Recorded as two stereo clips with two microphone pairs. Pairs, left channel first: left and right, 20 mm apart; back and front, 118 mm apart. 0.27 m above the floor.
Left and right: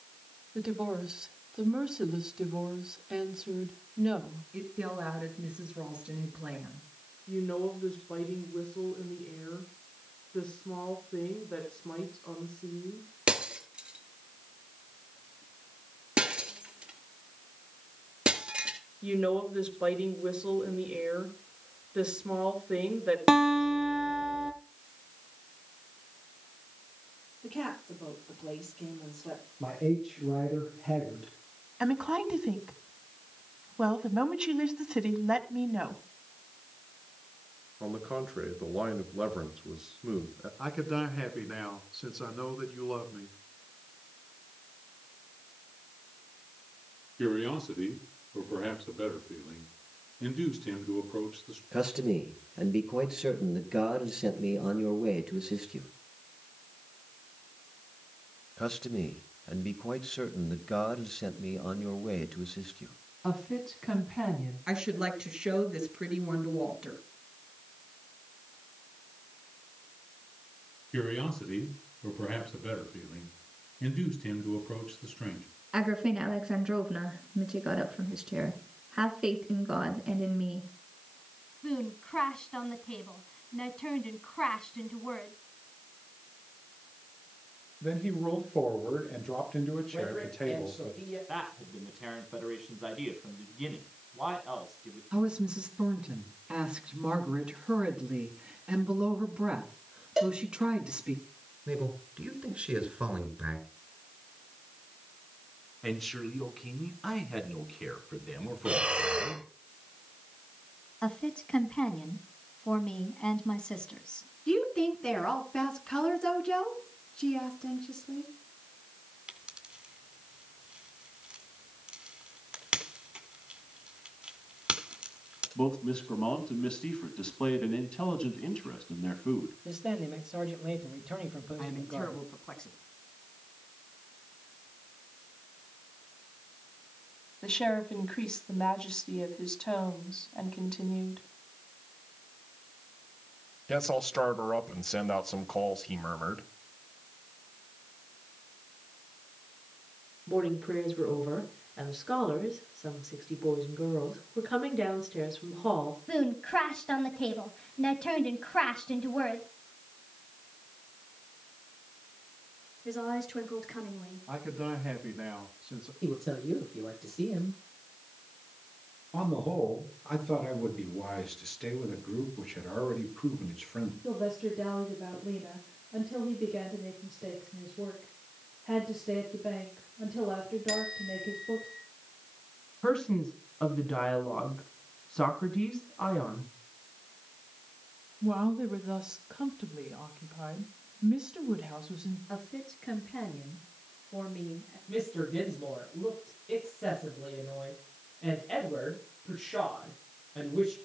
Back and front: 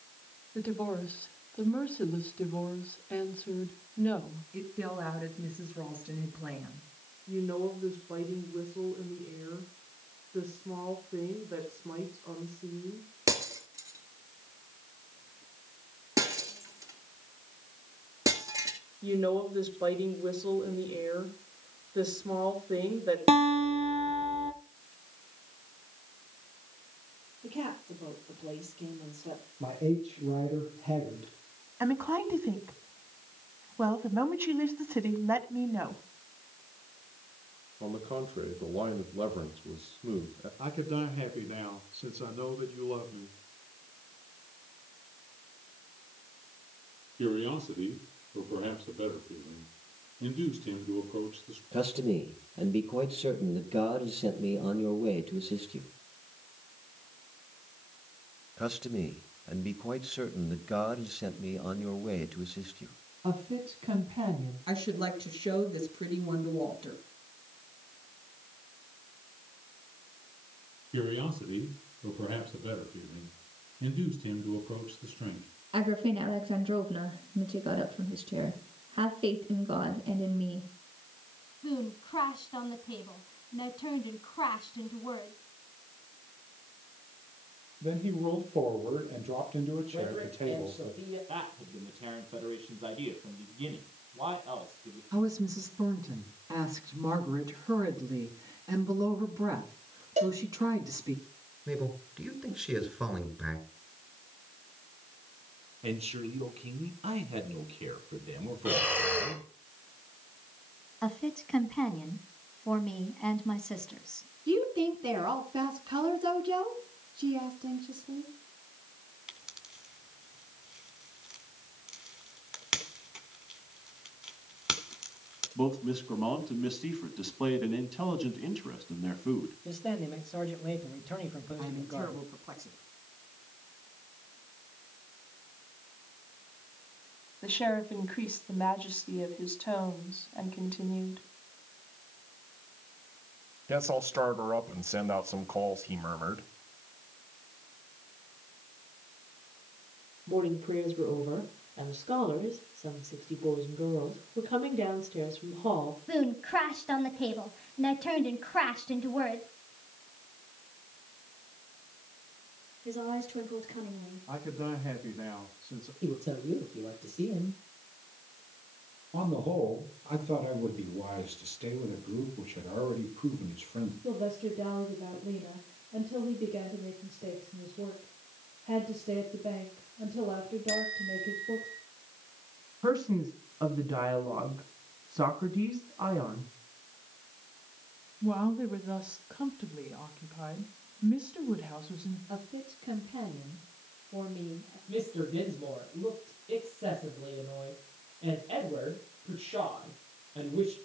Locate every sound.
0.6 s a woman speaking: 110° right, 1.3 m
4.5 s a woman speaking: 75° right, 3.5 m
7.3 s a woman speaking: 65° left, 3 m
13.3 s breaking glass: 60° right, 2.5 m
19.0 s a woman speaking: 50° right, 4 m
23.3 s a guitar: 25° right, 1.5 m
27.4 s a woman speaking: 25° left, 7.5 m
29.6 s a man speaking: straight ahead, 6.5 m
31.8 s a woman speaking: 65° right, 1.8 m
37.8 s a man speaking: 25° right, 3 m
40.6 s a man speaking: 10° right, 2.5 m
47.2 s a man speaking: 15° left, 9.5 m
51.7 s a man speaking: 25° right, 4 m
58.6 s a man speaking: 85° left, 0.9 m
63.2 s a woman speaking: 20° left, 3 m
64.7 s a woman speaking: 35° right, 5 m
70.9 s a man speaking: 40° left, 5.5 m
75.7 s a woman speaking: 30° right, 3 m
81.6 s a woman speaking: 135° left, 2 m
87.8 s a man speaking: 25° left, 4.5 m
89.9 s a man speaking: 35° left, 7.5 m
91.3 s a man speaking: 10° right, 2.5 m
95.1 s a woman speaking: 55° right, 3 m
100.2 s a cowbell: 10° right, 6 m
101.7 s a man speaking: 85° right, 4 m
105.8 s a man speaking: 10° left, 3 m
108.7 s breathing: 75° right, 4 m
111.0 s a woman speaking: 100° left, 1.9 m
114.5 s a woman speaking: 45° left, 3.5 m
119.3 s a pop: 85° right, 2 m
125.5 s a man speaking: 90° left, 2 m
129.7 s a man speaking: 95° right, 1.4 m
131.6 s a man speaking: 60° left, 2.5 m
137.4 s a woman speaking: 110° left, 2 m
143.7 s a man speaking: 40° left, 1.2 m
150.3 s a woman speaking: straight ahead, 5 m
156.1 s a woman speaking: 95° left, 1.9 m
162.8 s a woman speaking: 10° left, 4.5 m
164.3 s a man speaking: 55° right, 2 m
166.0 s a man speaking: 10° left, 7.5 m
169.1 s a man speaking: 25° left, 5.5 m
174.0 s a woman speaking: straight ahead, 5 m
180.7 s a bell: 15° left, 6.5 m
182.8 s a man speaking: 45° left, 2 m
188.2 s a woman speaking: 75° right, 1.2 m
192.3 s a woman speaking: 40° left, 3.5 m
194.9 s a woman speaking: 30° left, 8.5 m